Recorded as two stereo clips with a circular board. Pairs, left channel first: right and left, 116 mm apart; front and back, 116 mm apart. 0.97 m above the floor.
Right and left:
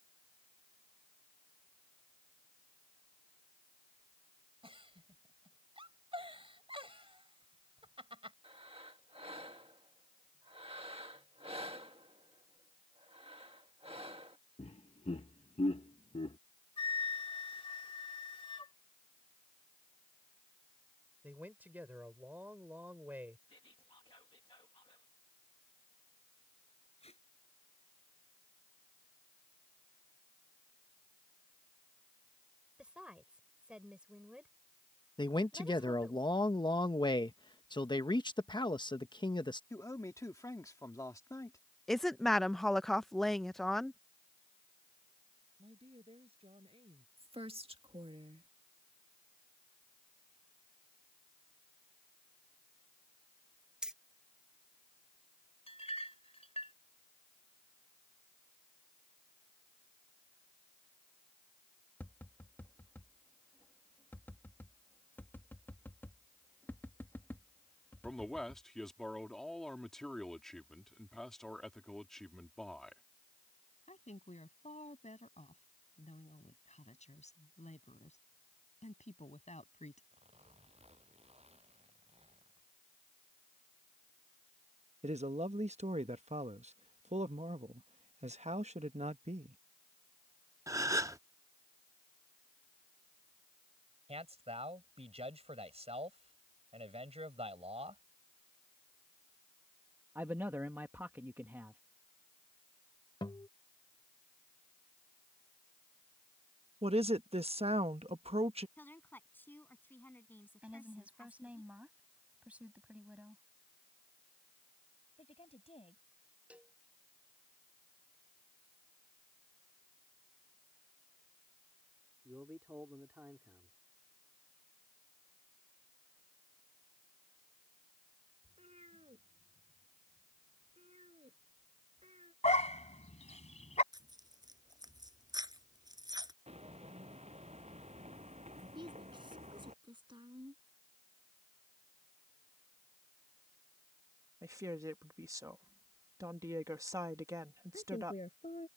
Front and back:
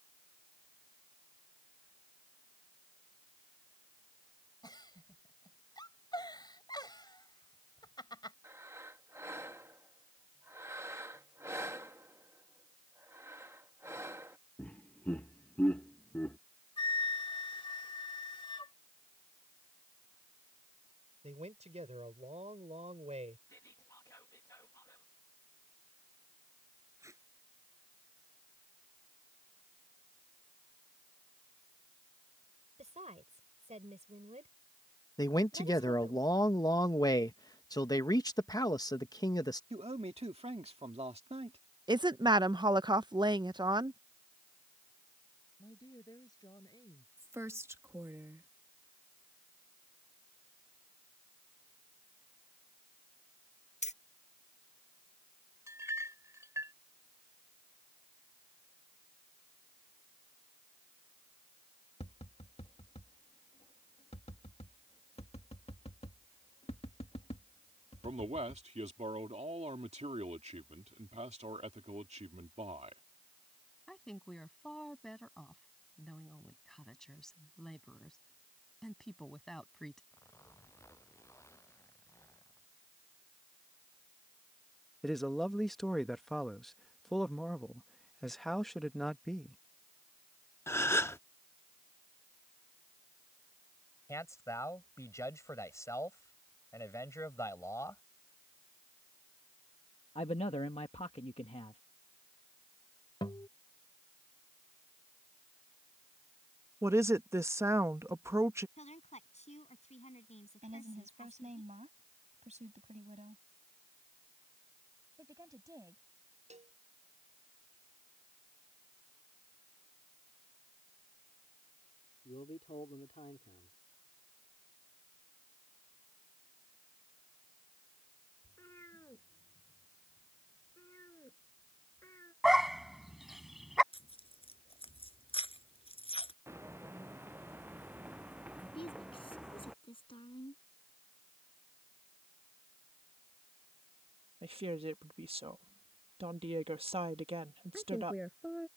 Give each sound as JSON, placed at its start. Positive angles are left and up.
{"t": 4.6, "sound": "a giggle", "azimuth_deg": 50}
{"t": 8.4, "sound": "breathing", "azimuth_deg": 115}
{"t": 14.6, "sound": "laughter", "azimuth_deg": -75}
{"t": 16.8, "sound": "a flute", "azimuth_deg": -45}
{"t": 21.2, "sound": "a man speaking", "azimuth_deg": 165}
{"t": 23.5, "sound": "whispering", "azimuth_deg": -55}
{"t": 27.0, "sound": "tape being pulled", "azimuth_deg": -115}
{"t": 32.8, "sound": "a woman speaking", "azimuth_deg": 170}
{"t": 35.2, "sound": "a man speaking", "azimuth_deg": -50}
{"t": 39.7, "sound": "a man speaking", "azimuth_deg": -150}
{"t": 41.9, "sound": "a woman speaking", "azimuth_deg": -175}
{"t": 45.6, "sound": "a woman speaking", "azimuth_deg": 55}
{"t": 47.2, "sound": "a woman speaking", "azimuth_deg": 115}
{"t": 53.8, "sound": "keys jangling", "azimuth_deg": 5}
{"t": 55.7, "sound": "a clink", "azimuth_deg": -115}
{"t": 62.0, "sound": "tapping", "azimuth_deg": -20}
{"t": 68.0, "sound": "a man speaking", "azimuth_deg": -175}
{"t": 73.9, "sound": "a woman speaking", "azimuth_deg": -85}
{"t": 80.1, "sound": "a zipper", "azimuth_deg": 65}
{"t": 85.0, "sound": "a man speaking", "azimuth_deg": 90}
{"t": 90.7, "sound": "a gasp", "azimuth_deg": 50}
{"t": 94.1, "sound": "a man speaking", "azimuth_deg": 65}
{"t": 100.2, "sound": "a man speaking", "azimuth_deg": 20}
{"t": 103.2, "sound": "a guitar", "azimuth_deg": -45}
{"t": 106.8, "sound": "a woman speaking", "azimuth_deg": 115}
{"t": 108.8, "sound": "a woman speaking", "azimuth_deg": -15}
{"t": 110.6, "sound": "a woman speaking", "azimuth_deg": 170}
{"t": 115.2, "sound": "a woman speaking", "azimuth_deg": -120}
{"t": 116.5, "sound": "a cowbell", "azimuth_deg": 170}
{"t": 122.2, "sound": "a man speaking", "azimuth_deg": 15}
{"t": 128.4, "sound": "a cat meowing", "azimuth_deg": 65}
{"t": 132.4, "sound": "a dog barking", "azimuth_deg": -95}
{"t": 133.9, "sound": "tearing paper", "azimuth_deg": 35}
{"t": 136.5, "sound": "footsteps", "azimuth_deg": 110}
{"t": 138.8, "sound": "a woman speaking", "azimuth_deg": 40}
{"t": 144.4, "sound": "a woman speaking", "azimuth_deg": 150}
{"t": 147.7, "sound": "a woman speaking", "azimuth_deg": -95}